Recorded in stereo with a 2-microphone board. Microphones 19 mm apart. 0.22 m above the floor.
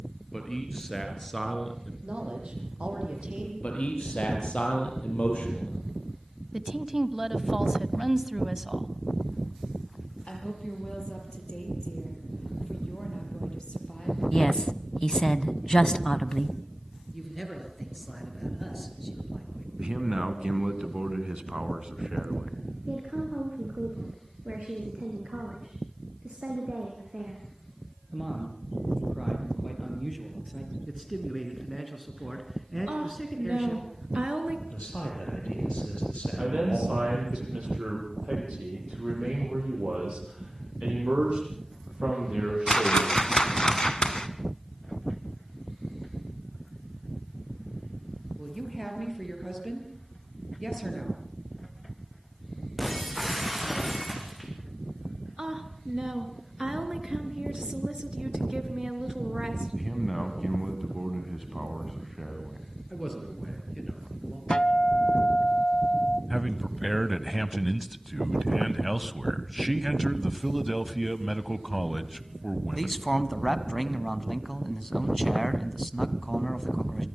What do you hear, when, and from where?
0.3 s a man speaking: 20° left (ahead or behind), 4 m; by 1.9 s 5° left (ahead or behind), 2.5 m
2.0 s a man speaking: 60° right (ahead or behind), 8 m
3.6 s a man speaking: 70° left (ahead or behind), 5 m
6.5 s a woman speaking: 15° right (ahead or behind), 1.0 m
10.3 s a woman speaking: 55° left (ahead or behind), 6.5 m
14.3 s a woman speaking: 40° left (ahead or behind), 1.2 m
17.1 s a man speaking: centre (ahead or behind), 4.5 m
19.8 s a man speaking: 45° right (ahead or behind), 2.5 m
22.9 s a woman speaking: 65° right (ahead or behind), 4 m
28.1 s a man speaking: 15° right (ahead or behind), 5 m
30.9 s a man speaking: 5° left (ahead or behind), 2.5 m
32.9 s a woman speaking: 60° right (ahead or behind), 3.5 m
34.7 s a man speaking: 70° left (ahead or behind), 6 m
36.4 s a man speaking: 65° right (ahead or behind), 9.5 m
42.7 s a whoosh: 45° left (ahead or behind), 1.8 m
48.4 s a woman speaking: 15° left (ahead or behind), 5 m
52.8 s breaking glass: 10° right (ahead or behind), 7 m
55.4 s a woman speaking: 40° right (ahead or behind), 3 m
59.7 s a man speaking: 20° right (ahead or behind), 2 m
62.9 s a man speaking: 20° left (ahead or behind), 5.5 m
64.5 s a guitar: 45° left (ahead or behind), 0.7 m
66.3 s a man speaking: 5° right (ahead or behind), 1.0 m
72.8 s a man speaking: 15° left (ahead or behind), 1.4 m